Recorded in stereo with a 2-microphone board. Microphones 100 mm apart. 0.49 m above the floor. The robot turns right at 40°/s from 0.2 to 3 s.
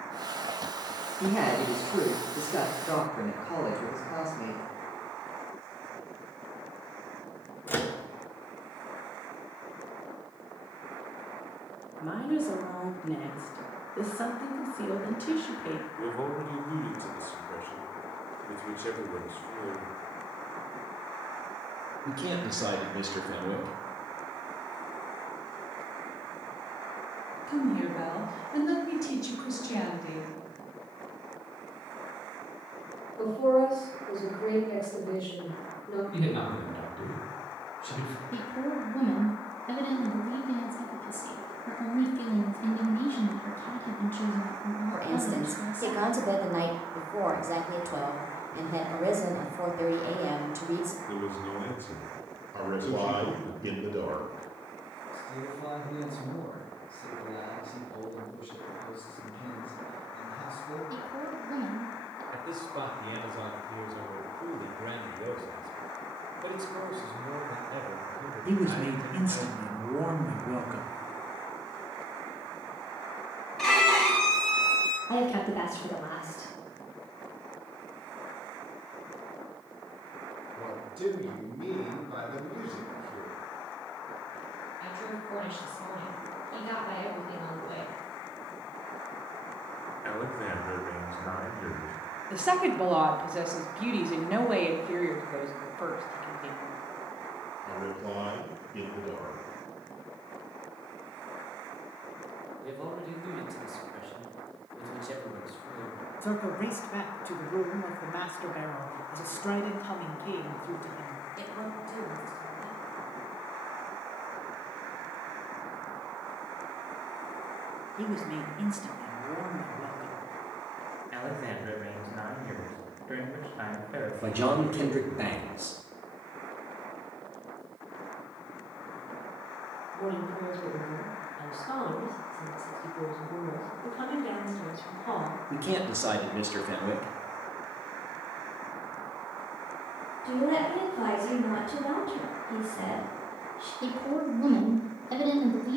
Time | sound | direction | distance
1.2 | a woman speaking | 10° right | 0.8 m
7.7 | a microwave | 20° left (ahead or behind) | 0.7 m
12.0 | a woman speaking | 20° left (ahead or behind) | 1.3 m
16.0 | a man speaking | 20° left (ahead or behind) | 0.8 m
22.1 | a man speaking | 45° right (ahead or behind) | 1.1 m
27.5 | a woman speaking | 35° left (ahead or behind) | 1.6 m
33.2 | a woman speaking | 50° left (ahead or behind) | 1.9 m
36.1 | a man speaking | 70° left (ahead or behind) | 3.5 m
38.3 | a woman speaking | 20° left (ahead or behind) | 0.8 m
44.9 | a woman speaking | 25° right (ahead or behind) | 0.9 m
51.1 | a man speaking | 20° left (ahead or behind) | 0.9 m
52.5 | a man speaking | 40° right (ahead or behind) | 1.3 m
55.1 | a man speaking | 70° left (ahead or behind) | 3 m
60.9 | a woman speaking | 40° right (ahead or behind) | 1.1 m
62.3 | a man speaking | 45° right (ahead or behind) | 1.1 m
68.5 | a man speaking | 20° right (ahead or behind) | 0.8 m
73.6 | a violin | 5° left (ahead or behind) | 1.3 m
75.1 | a woman speaking | 30° left (ahead or behind) | 0.8 m
80.6 | a man speaking | 55° right (ahead or behind) | 2.5 m
84.8 | a woman speaking | 65° left (ahead or behind) | 3 m
90.0 | a man speaking | 15° left (ahead or behind) | 0.9 m
92.3 | a woman speaking | 10° right (ahead or behind) | 0.7 m
97.7 | a man speaking | 10° right (ahead or behind) | 1.6 m
102.6 | a man speaking | centre (ahead or behind) | 1.4 m
106.2 | a man speaking | 20° left (ahead or behind) | 0.7 m
111.4 | a woman speaking | 35° left (ahead or behind) | 1.5 m
118.0 | a man speaking | 5° right (ahead or behind) | 0.7 m
121.1 | a man speaking | 15° right (ahead or behind) | 0.9 m
124.2 | a man speaking | 20° right (ahead or behind) | 0.8 m
129.9 | a woman speaking | 75° left (ahead or behind) | 3.5 m
135.5 | a man speaking | 25° right (ahead or behind) | 0.7 m
140.2 | a woman speaking | 45° left (ahead or behind) | 2.5 m
143.8 | a woman speaking | 40° right (ahead or behind) | 1.2 m